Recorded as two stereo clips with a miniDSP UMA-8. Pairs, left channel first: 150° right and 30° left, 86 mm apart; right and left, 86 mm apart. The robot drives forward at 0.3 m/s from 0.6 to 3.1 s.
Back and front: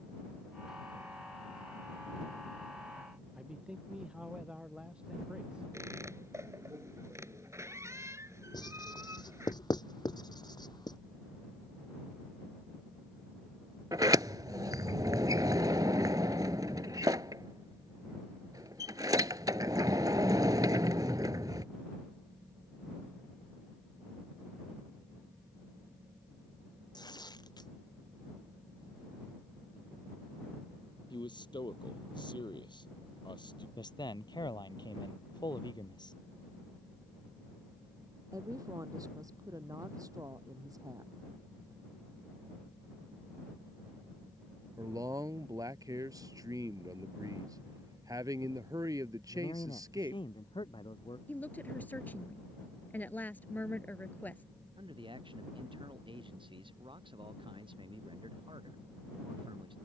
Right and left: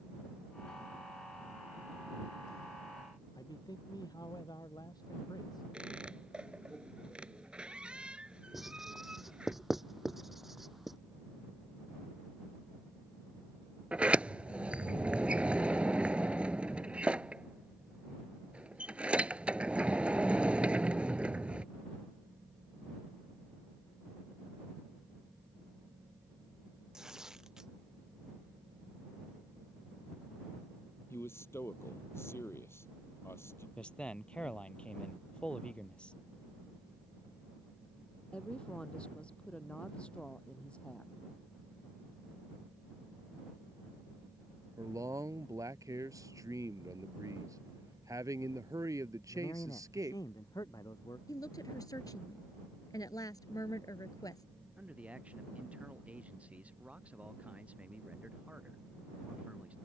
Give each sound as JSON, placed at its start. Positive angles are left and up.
{"t": 3.4, "sound": "a man speaking", "azimuth_deg": -50}
{"t": 5.7, "sound": "a squeak", "azimuth_deg": 20}
{"t": 8.5, "sound": "writing", "azimuth_deg": 180}
{"t": 13.9, "sound": "a sliding door", "azimuth_deg": 20}
{"t": 26.9, "sound": "tearing paper", "azimuth_deg": 175}
{"t": 31.1, "sound": "a man speaking", "azimuth_deg": -145}
{"t": 33.8, "sound": "a man speaking", "azimuth_deg": -165}
{"t": 38.3, "sound": "a woman speaking", "azimuth_deg": -15}
{"t": 44.8, "sound": "a man speaking", "azimuth_deg": 55}
{"t": 49.3, "sound": "a man speaking", "azimuth_deg": -135}
{"t": 51.3, "sound": "a woman speaking", "azimuth_deg": -90}
{"t": 54.8, "sound": "a man speaking", "azimuth_deg": 15}